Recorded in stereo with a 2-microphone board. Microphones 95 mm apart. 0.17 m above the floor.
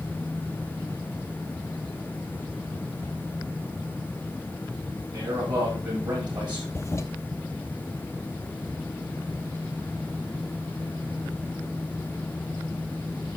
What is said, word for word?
The air above had been rent by school.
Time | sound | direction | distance
5.1 | a man speaking | 50° right (ahead or behind) | 7.5 m
6.8 | a toilet flushing | 30° left (ahead or behind) | 0.7 m